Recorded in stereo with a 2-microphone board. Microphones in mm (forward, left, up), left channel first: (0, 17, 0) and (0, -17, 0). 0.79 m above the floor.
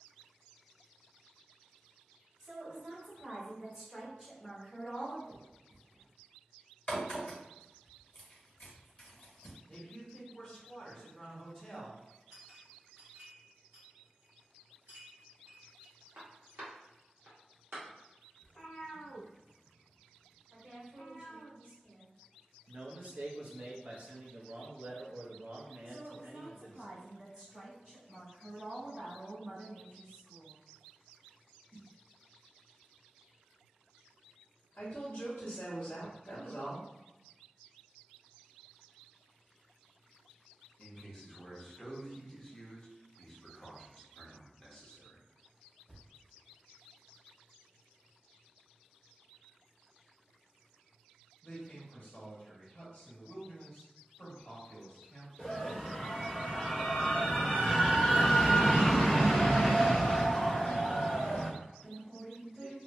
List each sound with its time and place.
2.4 s a woman speaking: 45° right (ahead or behind), 1.5 m; by 5.2 s 30° left (ahead or behind), 0.9 m
5.3 s a finger snap: 65° right (ahead or behind), 0.8 m
6.9 s a crack: 35° left (ahead or behind), 1.3 m
9.7 s a man speaking: 25° left (ahead or behind), 1.0 m
12.3 s a clink: 65° right (ahead or behind), 1.3 m
18.4 s a cat meowing: 45° left (ahead or behind), 0.6 m
20.5 s a woman speaking: 70° right (ahead or behind), 1.5 m
22.7 s a man speaking: 50° right (ahead or behind), 0.6 m
25.9 s a woman speaking: 50° right (ahead or behind), 1.7 m
31.7 s a snare drum: 50° right (ahead or behind), 1.8 m
34.8 s a woman speaking: 55° left (ahead or behind), 0.9 m
40.8 s a man speaking: 25° left (ahead or behind), 0.8 m
45.9 s a thud: 50° left (ahead or behind), 0.7 m
51.4 s a man speaking: 50° left (ahead or behind), 1.1 m
55.4 s a scream: 25° left (ahead or behind), 0.5 m
61.6 s a woman speaking: centre (ahead or behind), 0.9 m